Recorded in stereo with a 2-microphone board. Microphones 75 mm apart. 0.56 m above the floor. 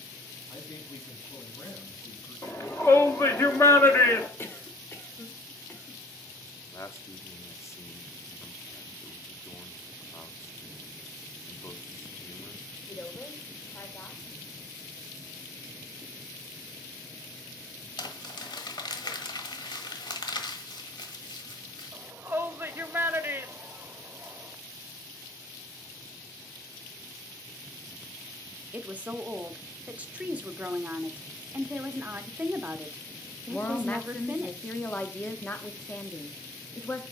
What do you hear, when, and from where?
0.5 s a man speaking: 70° left (ahead or behind), 5 m
2.4 s a shout: 35° left (ahead or behind), 1.4 m
4.4 s a cough: 30° left (ahead or behind), 1.2 m
6.7 s a man speaking: 40° left (ahead or behind), 0.8 m
12.8 s a woman speaking: 40° left (ahead or behind), 1.5 m
18.0 s crumpling: 75° left (ahead or behind), 1.4 m
21.9 s a shout: 30° right (ahead or behind), 0.9 m
28.7 s a woman speaking: 20° right (ahead or behind), 0.6 m
33.5 s a woman speaking: 20° left (ahead or behind), 0.6 m